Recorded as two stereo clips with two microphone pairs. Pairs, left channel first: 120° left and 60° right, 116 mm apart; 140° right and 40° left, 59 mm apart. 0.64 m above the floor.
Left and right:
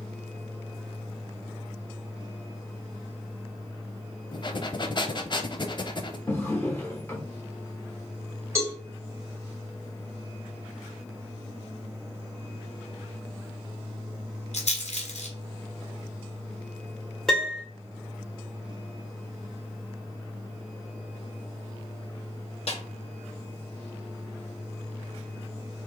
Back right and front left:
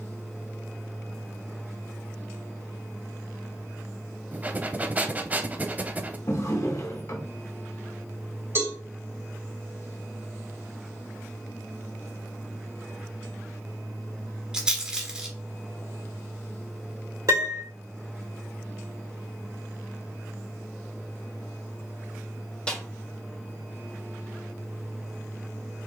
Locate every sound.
4.3 s breathing: 100° left, 0.5 m
6.3 s a drawer: 170° right, 1.2 m
8.6 s a cowbell: 5° left, 2.5 m
14.5 s a rattle: 120° left, 1.1 m
17.3 s a piano: 35° left, 2 m
22.7 s a snare drum: 150° left, 1.3 m